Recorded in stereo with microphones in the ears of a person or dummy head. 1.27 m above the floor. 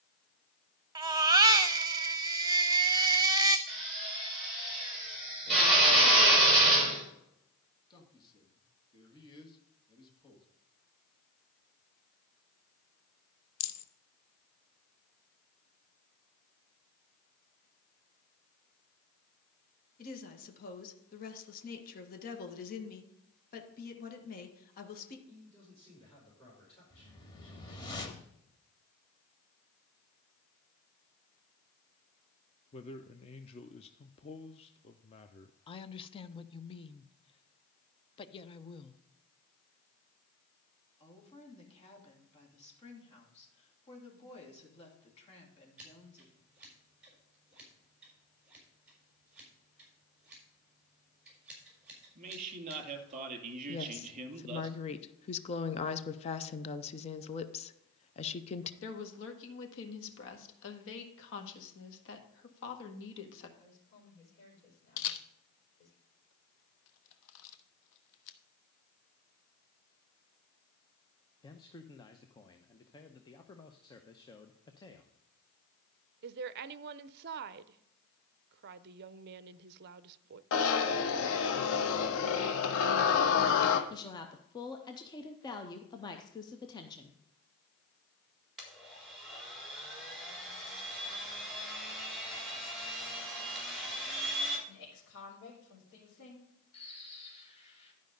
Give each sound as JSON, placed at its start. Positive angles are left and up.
{"t": 0.9, "sound": "a baby crying", "side_deg": -20, "distance_m": 0.6}
{"t": 3.7, "sound": "a drill", "side_deg": 0, "distance_m": 5.5}
{"t": 7.9, "sound": "a man speaking", "side_deg": 25, "distance_m": 1.6}
{"t": 13.6, "sound": "a rattle", "side_deg": 40, "distance_m": 0.5}
{"t": 20.0, "sound": "a woman speaking", "side_deg": 50, "distance_m": 1.6}
{"t": 25.3, "sound": "a man speaking", "side_deg": 5, "distance_m": 5.0}
{"t": 26.9, "sound": "a whoosh", "side_deg": 25, "distance_m": 1.6}
{"t": 32.7, "sound": "a man speaking", "side_deg": 30, "distance_m": 0.5}
{"t": 35.7, "sound": "a woman speaking", "side_deg": 30, "distance_m": 0.7}
{"t": 41.0, "sound": "a woman speaking", "side_deg": 35, "distance_m": 3.0}
{"t": 45.8, "sound": "scissors", "side_deg": -10, "distance_m": 4.5}
{"t": 52.1, "sound": "a man speaking", "side_deg": -40, "distance_m": 2.0}
{"t": 53.7, "sound": "a woman speaking", "side_deg": 35, "distance_m": 0.6}
{"t": 58.8, "sound": "a woman speaking", "side_deg": 70, "distance_m": 1.6}
{"t": 63.6, "sound": "a woman speaking", "side_deg": 50, "distance_m": 4.5}
{"t": 65.0, "sound": "a camera shutter", "side_deg": 70, "distance_m": 0.8}
{"t": 71.4, "sound": "a man speaking", "side_deg": 25, "distance_m": 0.7}
{"t": 76.2, "sound": "a woman speaking", "side_deg": -55, "distance_m": 0.5}
{"t": 80.5, "sound": "a zipper", "side_deg": 75, "distance_m": 1.1}
{"t": 83.9, "sound": "a woman speaking", "side_deg": 20, "distance_m": 0.7}
{"t": 88.6, "sound": "a blender", "side_deg": 0, "distance_m": 4.0}
{"t": 94.7, "sound": "a woman speaking", "side_deg": 75, "distance_m": 3.0}
{"t": 96.7, "sound": "a bird", "side_deg": 30, "distance_m": 3.0}